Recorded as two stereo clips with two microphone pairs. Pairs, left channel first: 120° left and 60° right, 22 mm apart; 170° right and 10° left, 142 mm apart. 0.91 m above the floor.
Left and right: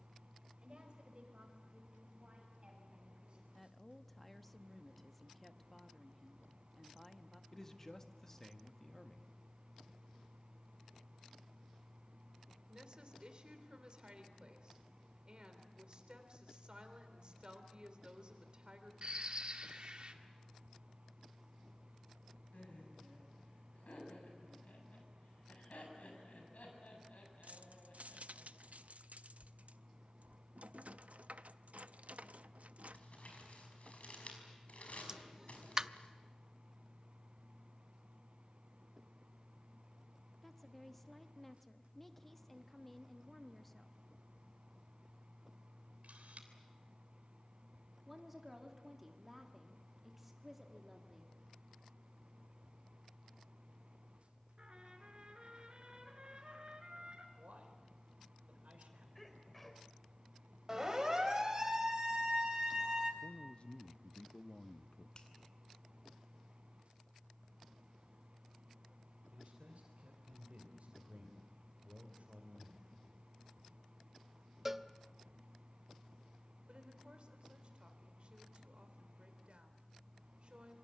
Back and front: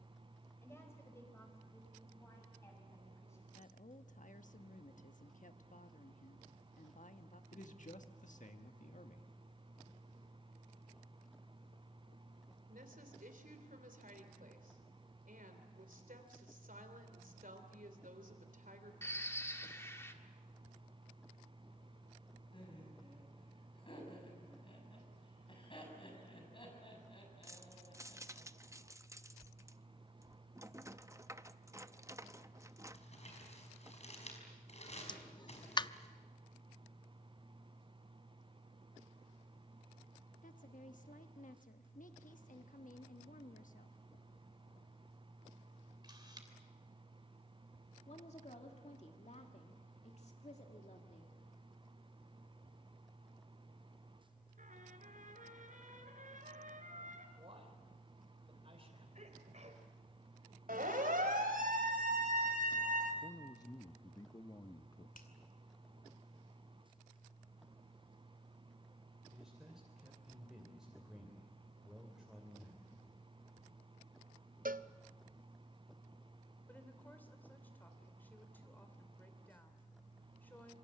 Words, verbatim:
That old tiresome rheumatism kept bothering him, and by and by... It is just the same with the army. Nessus issued from his hiding place, and, with steps as silent and stealthy as those of a tiger... That's a very slight matter. Make haste and come in and warm yourself. One was a girl of twenty, laughing, exquisitely lovely. Why? Then I should have... Cornell's me who beat the law in court. It is said Captain Binns to bring well-trodden men. But in the course of such talking, she would too often break down, showing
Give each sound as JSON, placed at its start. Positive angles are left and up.
{"t": 0.6, "sound": "a woman speaking", "azimuth_deg": -100, "distance_m": 5.0}
{"t": 3.5, "sound": "a woman speaking", "azimuth_deg": -150, "distance_m": 1.1}
{"t": 7.5, "sound": "a man speaking", "azimuth_deg": -165, "distance_m": 1.7}
{"t": 12.7, "sound": "a woman speaking", "azimuth_deg": -5, "distance_m": 3.5}
{"t": 19.0, "sound": "a bird", "azimuth_deg": -100, "distance_m": 1.7}
{"t": 22.5, "sound": "laughter", "azimuth_deg": 135, "distance_m": 7.0}
{"t": 27.4, "sound": "keys jangling", "azimuth_deg": -60, "distance_m": 0.6}
{"t": 32.9, "sound": "crumpling", "azimuth_deg": 150, "distance_m": 5.0}
{"t": 35.1, "sound": "a pop", "azimuth_deg": -115, "distance_m": 0.5}
{"t": 40.4, "sound": "a woman speaking", "azimuth_deg": -155, "distance_m": 1.0}
{"t": 46.0, "sound": "a camera shutter", "azimuth_deg": -50, "distance_m": 3.0}
{"t": 48.1, "sound": "a woman speaking", "azimuth_deg": -135, "distance_m": 2.0}
{"t": 54.6, "sound": "a trumpet", "azimuth_deg": -10, "distance_m": 2.5}
{"t": 57.4, "sound": "a man speaking", "azimuth_deg": -40, "distance_m": 4.0}
{"t": 59.1, "sound": "a sneeze", "azimuth_deg": 45, "distance_m": 3.5}
{"t": 60.7, "sound": "a siren", "azimuth_deg": 15, "distance_m": 3.5}
{"t": 63.2, "sound": "a man speaking", "azimuth_deg": 135, "distance_m": 0.6}
{"t": 65.2, "sound": "a finger snap", "azimuth_deg": 175, "distance_m": 2.5}
{"t": 69.3, "sound": "a man speaking", "azimuth_deg": -75, "distance_m": 3.0}
{"t": 74.7, "sound": "a cowbell", "azimuth_deg": 25, "distance_m": 0.6}
{"t": 76.7, "sound": "a woman speaking", "azimuth_deg": -95, "distance_m": 2.5}